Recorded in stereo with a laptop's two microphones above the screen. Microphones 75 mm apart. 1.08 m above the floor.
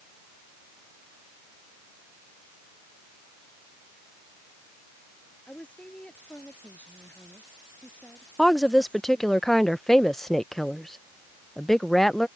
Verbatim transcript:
I was saving it for an occasion, Your Highness, he said. Hogs of this particular kind are famous snake killers. A big rattler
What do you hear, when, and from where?
5.5 s a woman speaking: 15° left (ahead or behind)
8.4 s a woman speaking: 5° left (ahead or behind)